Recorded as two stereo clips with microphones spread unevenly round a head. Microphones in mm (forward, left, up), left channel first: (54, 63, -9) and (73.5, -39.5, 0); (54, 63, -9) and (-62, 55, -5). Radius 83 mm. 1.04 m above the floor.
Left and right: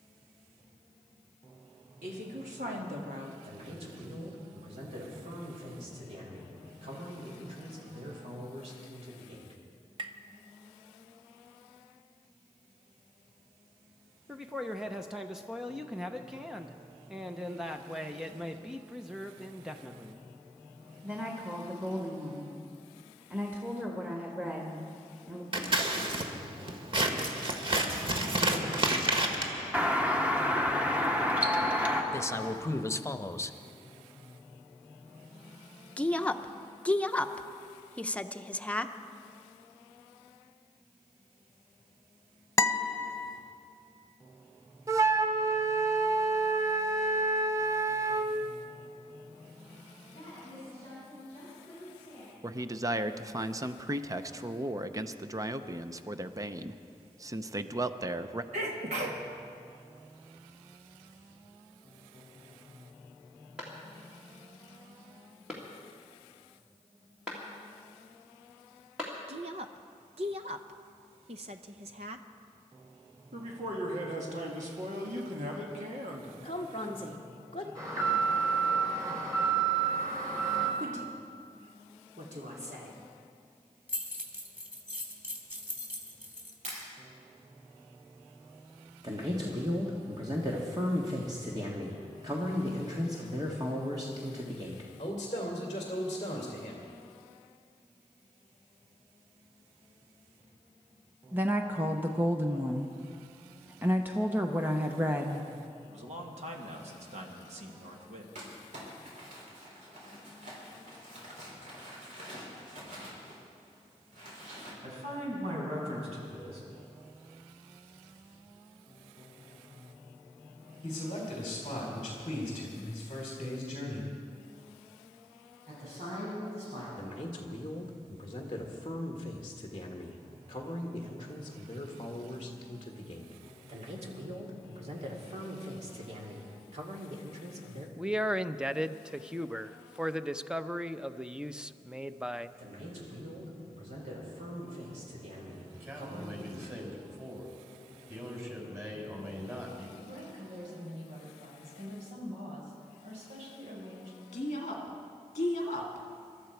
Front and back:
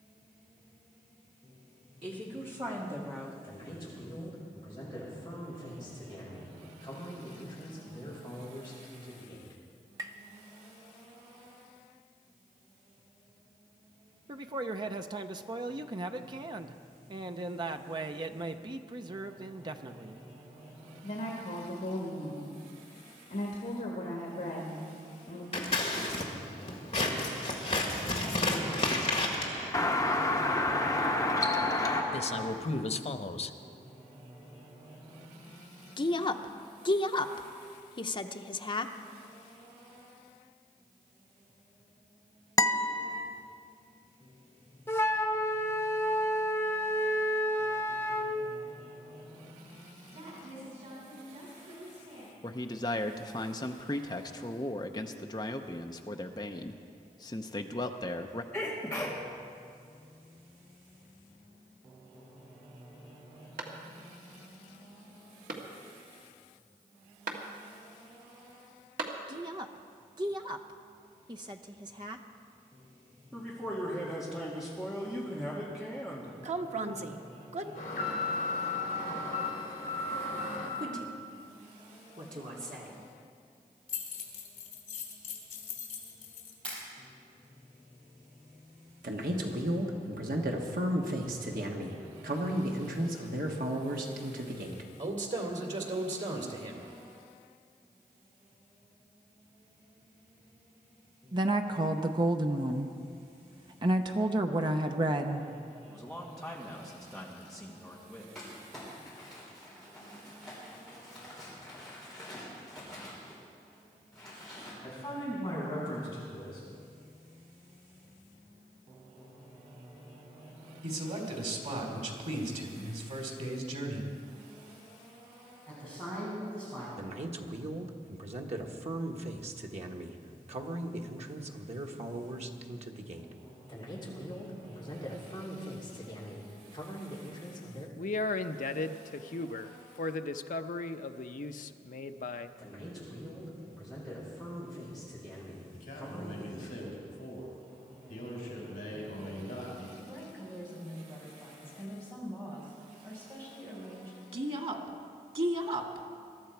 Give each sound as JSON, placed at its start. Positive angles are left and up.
{"t": 2.0, "sound": "a woman speaking", "azimuth_deg": -115, "distance_m": 2.5}
{"t": 3.4, "sound": "a man speaking", "azimuth_deg": -70, "distance_m": 5.0}
{"t": 10.0, "sound": "tapping", "azimuth_deg": -115, "distance_m": 0.6}
{"t": 14.3, "sound": "a man speaking", "azimuth_deg": -170, "distance_m": 0.6}
{"t": 21.0, "sound": "a woman speaking", "azimuth_deg": -5, "distance_m": 1.8}
{"t": 25.5, "sound": "scissors", "azimuth_deg": -50, "distance_m": 1.6}
{"t": 29.7, "sound": "a doorbell", "azimuth_deg": -5, "distance_m": 1.3}
{"t": 32.1, "sound": "a man speaking", "azimuth_deg": 35, "distance_m": 0.9}
{"t": 36.0, "sound": "a woman speaking", "azimuth_deg": 30, "distance_m": 0.7}
{"t": 42.6, "sound": "a guitar", "azimuth_deg": 50, "distance_m": 1.1}
{"t": 44.9, "sound": "a flute", "azimuth_deg": -45, "distance_m": 0.8}
{"t": 50.1, "sound": "a woman speaking", "azimuth_deg": 160, "distance_m": 4.0}
{"t": 52.4, "sound": "a man speaking", "azimuth_deg": -30, "distance_m": 0.7}
{"t": 58.5, "sound": "a sneeze", "azimuth_deg": -80, "distance_m": 1.5}
{"t": 63.6, "sound": "a clap", "azimuth_deg": -165, "distance_m": 1.7}
{"t": 69.3, "sound": "a woman speaking", "azimuth_deg": -115, "distance_m": 0.7}
{"t": 73.3, "sound": "a man speaking", "azimuth_deg": -90, "distance_m": 2.0}
{"t": 76.4, "sound": "a woman speaking", "azimuth_deg": 160, "distance_m": 1.2}
{"t": 77.8, "sound": "an alarm", "azimuth_deg": -25, "distance_m": 3.5}
{"t": 80.8, "sound": "a woman speaking", "azimuth_deg": -130, "distance_m": 2.5}
{"t": 83.9, "sound": "keys jangling", "azimuth_deg": -10, "distance_m": 3.0}
{"t": 86.6, "sound": "a pop", "azimuth_deg": -115, "distance_m": 6.5}
{"t": 89.0, "sound": "a man speaking", "azimuth_deg": -150, "distance_m": 1.4}
{"t": 95.0, "sound": "a man speaking", "azimuth_deg": 165, "distance_m": 2.5}
{"t": 101.3, "sound": "a woman speaking", "azimuth_deg": -155, "distance_m": 0.7}
{"t": 105.9, "sound": "a man speaking", "azimuth_deg": -80, "distance_m": 1.8}
{"t": 108.3, "sound": "crumpling", "azimuth_deg": -85, "distance_m": 4.5}
{"t": 114.8, "sound": "a man speaking", "azimuth_deg": -70, "distance_m": 6.0}
{"t": 120.8, "sound": "a man speaking", "azimuth_deg": 160, "distance_m": 3.5}
{"t": 125.7, "sound": "a man speaking", "azimuth_deg": -115, "distance_m": 6.0}
{"t": 127.0, "sound": "a man speaking", "azimuth_deg": 160, "distance_m": 1.4}
{"t": 133.7, "sound": "a man speaking", "azimuth_deg": -65, "distance_m": 2.5}
{"t": 138.0, "sound": "a man speaking", "azimuth_deg": 5, "distance_m": 0.6}
{"t": 142.6, "sound": "a man speaking", "azimuth_deg": -85, "distance_m": 5.0}
{"t": 145.7, "sound": "a man speaking", "azimuth_deg": -15, "distance_m": 5.0}
{"t": 150.0, "sound": "a woman speaking", "azimuth_deg": -105, "distance_m": 4.5}
{"t": 154.3, "sound": "a woman speaking", "azimuth_deg": 145, "distance_m": 2.0}